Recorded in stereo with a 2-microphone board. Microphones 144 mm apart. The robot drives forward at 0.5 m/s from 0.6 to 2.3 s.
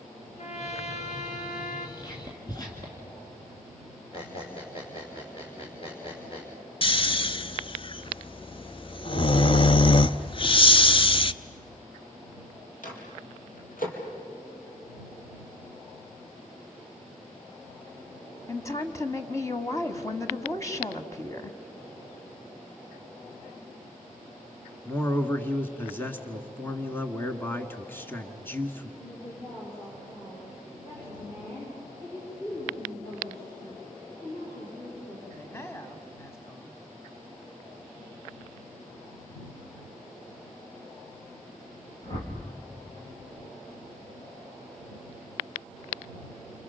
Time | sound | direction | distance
0.4 | a trumpet | 50° left (ahead or behind) | 2 m
2.0 | whispering | 30° left (ahead or behind) | 2 m
4.1 | a squeak | 40° left (ahead or behind) | 5 m
6.8 | snoring | 40° left (ahead or behind) | 0.5 m
12.8 | a microwave | 70° left (ahead or behind) | 4.5 m
18.5 | a woman speaking | 20° left (ahead or behind) | 1.4 m
24.9 | a man speaking | 15° left (ahead or behind) | 1.8 m
29.0 | a woman speaking | 45° left (ahead or behind) | 6.5 m
35.3 | a man speaking | 20° left (ahead or behind) | 1.4 m
42.0 | a whoosh | 50° left (ahead or behind) | 4.5 m